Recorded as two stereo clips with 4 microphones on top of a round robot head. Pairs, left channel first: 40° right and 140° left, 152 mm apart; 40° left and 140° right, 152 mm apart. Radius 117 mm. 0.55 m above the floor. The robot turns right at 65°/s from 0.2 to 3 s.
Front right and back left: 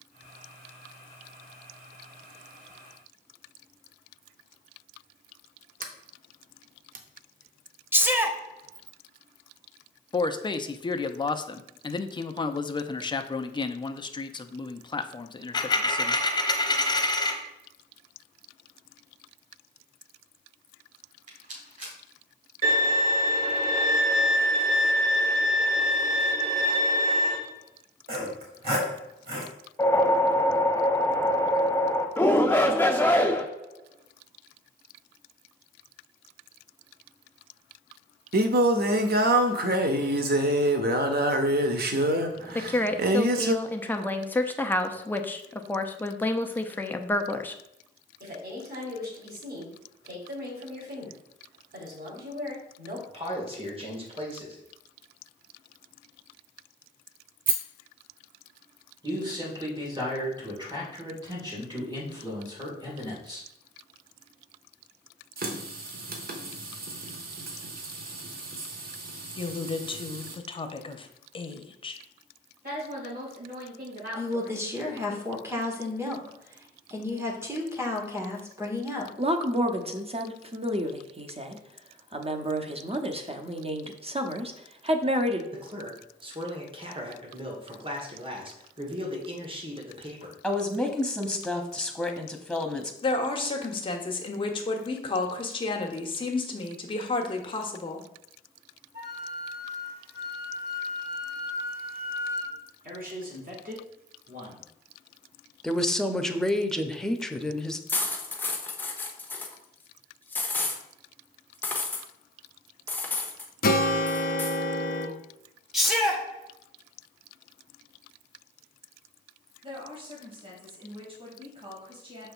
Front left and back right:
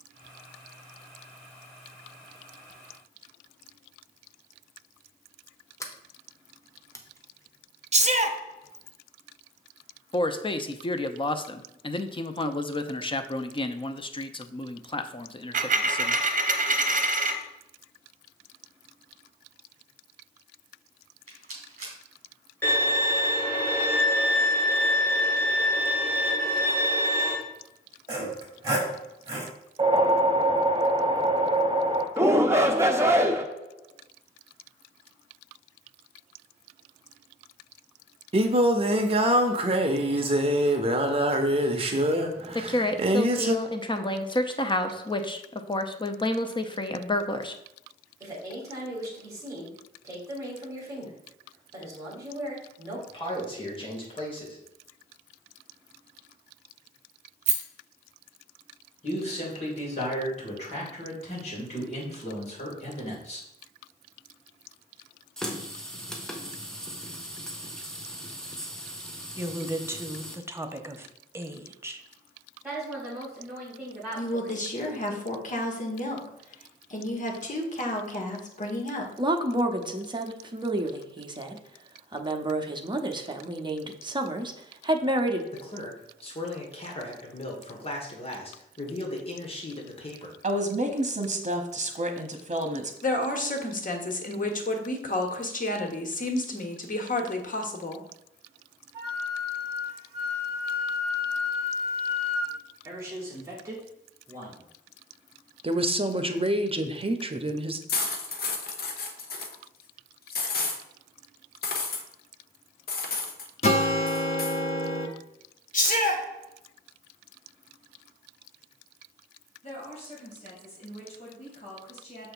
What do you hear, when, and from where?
5.8 s a sliding door: 110° left, 0.8 m
7.9 s a shout: 145° right, 1.0 m
10.1 s a man speaking: 5° left, 0.7 m
15.5 s a dropped coin: 105° right, 0.7 m
21.3 s a rattle: 175° left, 2.5 m
22.6 s a violin: 115° left, 3.5 m
28.1 s sawing: 155° left, 4 m
29.8 s a whoosh: 100° right, 1.0 m
32.2 s a shout: 95° right, 0.7 m
38.3 s singing: 165° left, 0.6 m
42.5 s a woman speaking: 30° left, 0.8 m
48.2 s a woman speaking: 150° left, 3.5 m
53.1 s a man speaking: 95° left, 3 m
57.5 s a rattle: 170° left, 0.6 m
59.0 s a man speaking: 80° left, 3 m
65.4 s a running tap: 125° left, 1.1 m
69.4 s a woman speaking: 75° right, 0.9 m
72.6 s a woman speaking: 130° left, 4 m
74.2 s a woman speaking: 70° left, 1.6 m
79.2 s a woman speaking: 170° left, 1.0 m
85.5 s a man speaking: 90° left, 1.5 m
90.4 s a woman speaking: 130° right, 1.1 m
93.0 s a woman speaking: 15° left, 1.4 m
98.9 s a flute: 155° left, 3 m
102.8 s a man speaking: 150° left, 2.5 m
105.6 s a woman speaking: 125° right, 0.8 m
107.9 s cutlery clinking: 40° left, 1.1 m
113.6 s a guitar: 10° right, 1.0 m
115.7 s a shout: 55° left, 2 m
119.6 s a woman speaking: 85° left, 3 m